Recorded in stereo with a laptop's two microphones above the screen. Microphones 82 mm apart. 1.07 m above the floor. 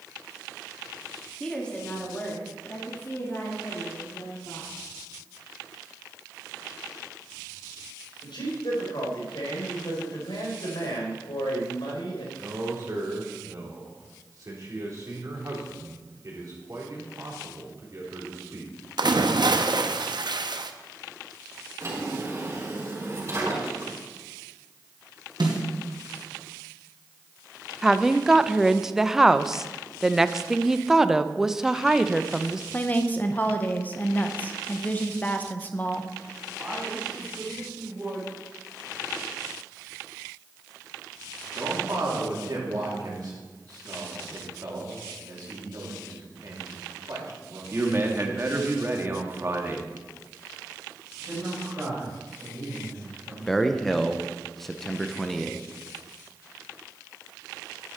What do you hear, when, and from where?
1.4 s a woman speaking: 10° left (ahead or behind), 2 m; by 4.9 s 60° left (ahead or behind), 3 m
8.2 s a man speaking: 75° left (ahead or behind), 3.5 m
12.4 s a man speaking: 50° right (ahead or behind), 3.5 m
19.0 s a splash: 70° right (ahead or behind), 0.7 m
21.8 s a drawer: 40° right (ahead or behind), 4 m
25.4 s a snare drum: 75° right (ahead or behind), 2.5 m
27.8 s a woman speaking: 5° right (ahead or behind), 0.5 m
32.7 s a woman speaking: 20° left (ahead or behind), 0.7 m
36.6 s a woman speaking: 30° right (ahead or behind), 1.4 m
41.5 s a man speaking: 55° right (ahead or behind), 3 m
47.7 s a man speaking: 35° right (ahead or behind), 1.9 m
51.2 s a man speaking: 30° right (ahead or behind), 4.5 m
53.5 s a man speaking: 5° left (ahead or behind), 0.7 m